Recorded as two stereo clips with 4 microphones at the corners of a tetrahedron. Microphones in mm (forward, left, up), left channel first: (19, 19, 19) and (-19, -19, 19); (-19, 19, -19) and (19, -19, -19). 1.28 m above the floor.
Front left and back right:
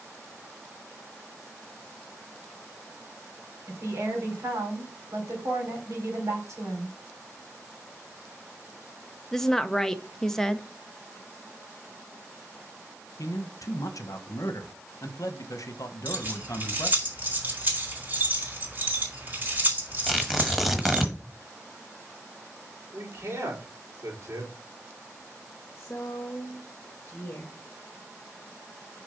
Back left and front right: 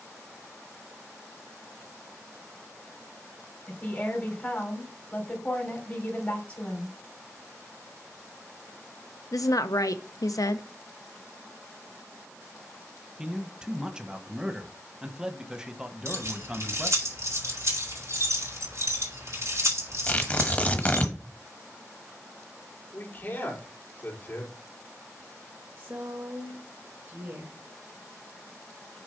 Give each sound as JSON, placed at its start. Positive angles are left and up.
{"t": 3.7, "sound": "a woman speaking", "azimuth_deg": -155, "distance_m": 3.5}
{"t": 9.3, "sound": "a woman speaking", "azimuth_deg": 125, "distance_m": 0.7}
{"t": 13.2, "sound": "a man speaking", "azimuth_deg": 30, "distance_m": 1.0}
{"t": 16.1, "sound": "keys jangling", "azimuth_deg": -80, "distance_m": 4.0}
{"t": 20.1, "sound": "tearing paper", "azimuth_deg": 140, "distance_m": 1.2}
{"t": 22.9, "sound": "a man speaking", "azimuth_deg": -170, "distance_m": 3.5}
{"t": 25.8, "sound": "a woman speaking", "azimuth_deg": -5, "distance_m": 1.4}